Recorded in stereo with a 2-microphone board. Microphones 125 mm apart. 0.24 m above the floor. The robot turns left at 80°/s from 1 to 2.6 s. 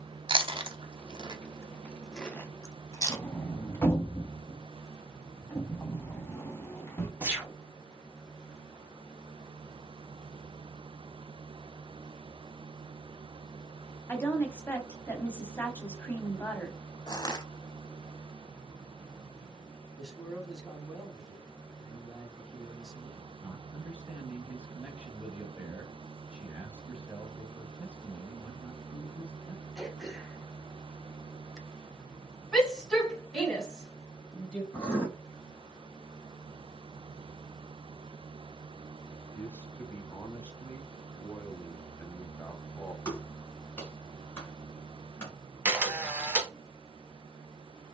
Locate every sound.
0.3 s chewing: 45° right (ahead or behind), 0.7 m; by 3.2 s 30° left (ahead or behind), 0.7 m
3.1 s a sliding door: 20° left (ahead or behind), 0.7 m
7.2 s a gunshot: 15° right (ahead or behind), 1.4 m
14.1 s a woman speaking: 15° left (ahead or behind), 1.2 m
17.1 s crushing: 35° left (ahead or behind), 0.5 m
20.0 s a man speaking: 5° right (ahead or behind), 1.4 m
23.4 s a man speaking: 10° right (ahead or behind), 1.1 m
29.8 s throat clearing: 5° right (ahead or behind), 1.3 m
32.5 s a shout: 10° left (ahead or behind), 2 m
34.7 s writing: 15° left (ahead or behind), 2.5 m
39.3 s a man speaking: 15° left (ahead or behind), 1.0 m
43.0 s a clap: 15° left (ahead or behind), 2 m
45.6 s a camera shutter: 15° right (ahead or behind), 1.3 m